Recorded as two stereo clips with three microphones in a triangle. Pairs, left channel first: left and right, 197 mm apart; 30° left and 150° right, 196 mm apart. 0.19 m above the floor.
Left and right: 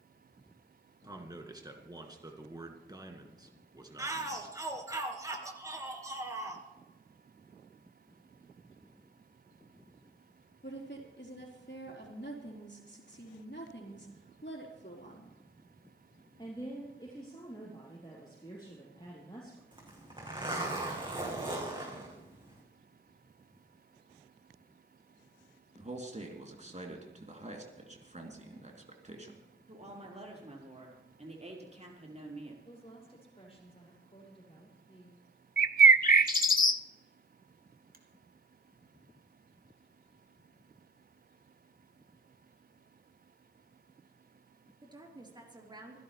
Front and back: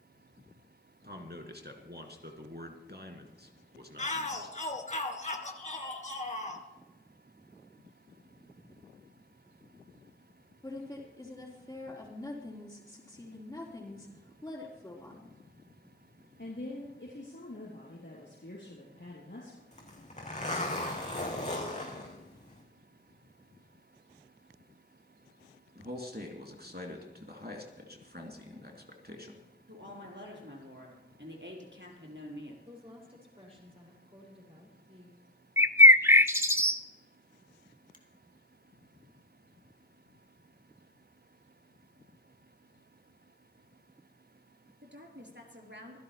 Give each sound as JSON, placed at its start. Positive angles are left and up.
{"t": 1.0, "sound": "a man speaking", "azimuth_deg": -155, "distance_m": 2.5}
{"t": 4.0, "sound": "a shout", "azimuth_deg": -20, "distance_m": 2.5}
{"t": 10.6, "sound": "a woman speaking", "azimuth_deg": 105, "distance_m": 4.0}
{"t": 16.4, "sound": "a woman speaking", "azimuth_deg": 25, "distance_m": 4.0}
{"t": 19.7, "sound": "a zipper", "azimuth_deg": -25, "distance_m": 4.5}
{"t": 25.8, "sound": "a man speaking", "azimuth_deg": -135, "distance_m": 3.0}
{"t": 29.7, "sound": "a woman speaking", "azimuth_deg": -145, "distance_m": 5.0}
{"t": 32.6, "sound": "a woman speaking", "azimuth_deg": 150, "distance_m": 6.0}
{"t": 35.6, "sound": "a bird", "azimuth_deg": 135, "distance_m": 0.6}
{"t": 37.9, "sound": "a finger snap", "azimuth_deg": -115, "distance_m": 2.5}
{"t": 44.8, "sound": "a woman speaking", "azimuth_deg": -155, "distance_m": 4.0}